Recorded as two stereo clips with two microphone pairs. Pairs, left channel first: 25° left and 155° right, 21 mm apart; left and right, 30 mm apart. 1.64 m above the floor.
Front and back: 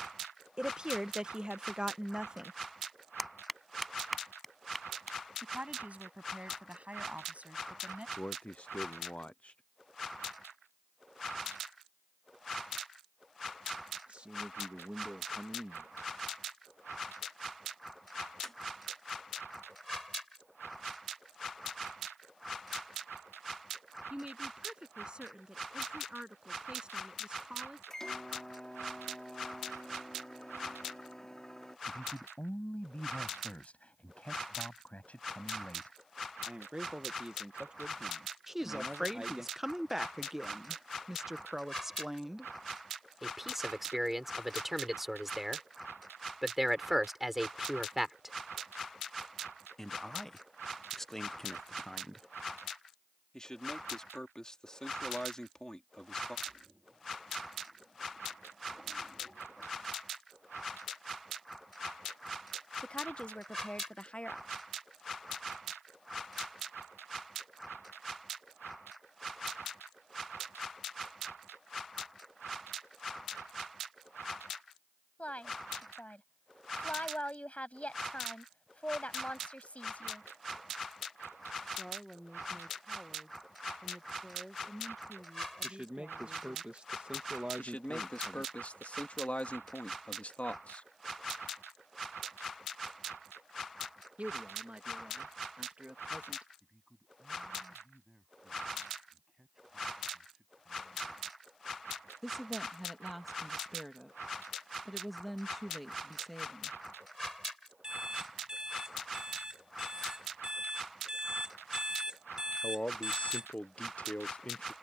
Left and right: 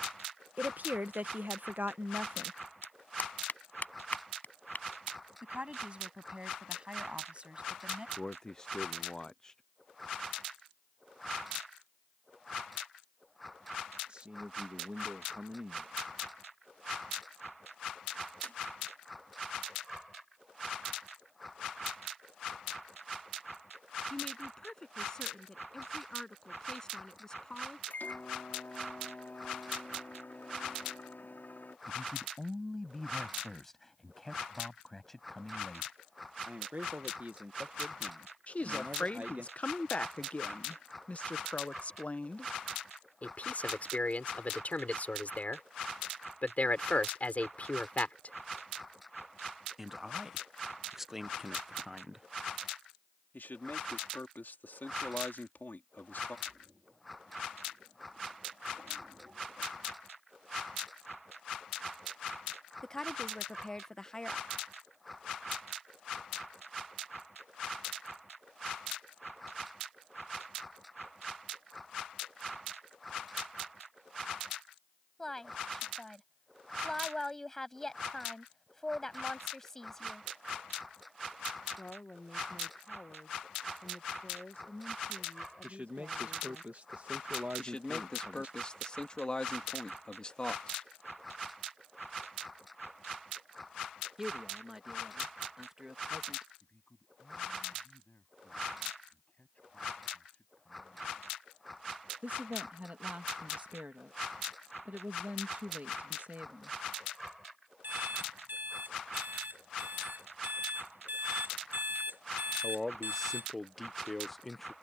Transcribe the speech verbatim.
It appeared that he had forgotten nothing. The cottages were prepared for the higher officers, but the next... Dorothy stood and watched. Someone through the window coming in. You may be perfectly certain that every article placed on it was called... If you could only be there first and catch Bob Cratchit coming late. I am grateful that he is in touch with him. She's afraid he's get... coming back again, Mister Crow explained. A piece of experience of a determinate sort is there, but there at first as a pure fact. And I, exclaimed Kenneth the Kind. He should make his purpose the centralizing point of his thought. The cottages were prepared for the higher... Fly, he cried. Fly while you have yet time, before that monster sees you. Darwin makes no towers, and the stairs and the trees... He should make his purpose the centralizing... He should make his purpose the centralizing point of his thoughts. Here we are, my dear Robert, after a pleasant... If he could only be there first and catch... This event had at last been despaired of, but it was then too late to be saving. How all these simple details intricate.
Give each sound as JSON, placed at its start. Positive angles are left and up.
{"t": 0.6, "sound": "a woman speaking", "azimuth_deg": -105}
{"t": 2.8, "sound": "a clap", "azimuth_deg": 115}
{"t": 5.4, "sound": "a woman speaking", "azimuth_deg": -145}
{"t": 8.2, "sound": "a man speaking", "azimuth_deg": 20}
{"t": 14.1, "sound": "a man speaking", "azimuth_deg": -145}
{"t": 18.4, "sound": "tapping", "azimuth_deg": 100}
{"t": 24.1, "sound": "a woman speaking", "azimuth_deg": 155}
{"t": 27.9, "sound": "a microwave", "azimuth_deg": 95}
{"t": 31.9, "sound": "a man speaking", "azimuth_deg": 5}
{"t": 36.5, "sound": "a man speaking", "azimuth_deg": -120}
{"t": 38.5, "sound": "a woman speaking", "azimuth_deg": 130}
{"t": 43.2, "sound": "a man speaking", "azimuth_deg": 125}
{"t": 49.8, "sound": "a man speaking", "azimuth_deg": -25}
{"t": 53.3, "sound": "a man speaking", "azimuth_deg": 85}
{"t": 56.5, "sound": "a splash", "azimuth_deg": -125}
{"t": 62.8, "sound": "a woman speaking", "azimuth_deg": 25}
{"t": 75.2, "sound": "a woman speaking", "azimuth_deg": 10}
{"t": 81.8, "sound": "a woman speaking", "azimuth_deg": 115}
{"t": 85.6, "sound": "a man speaking", "azimuth_deg": -130}
{"t": 87.6, "sound": "a man speaking", "azimuth_deg": 30}
{"t": 94.2, "sound": "a man speaking", "azimuth_deg": -170}
{"t": 96.6, "sound": "a man speaking", "azimuth_deg": 130}
{"t": 102.2, "sound": "a woman speaking", "azimuth_deg": -65}
{"t": 107.8, "sound": "an alarm clock", "azimuth_deg": -100}
{"t": 112.6, "sound": "a man speaking", "azimuth_deg": 5}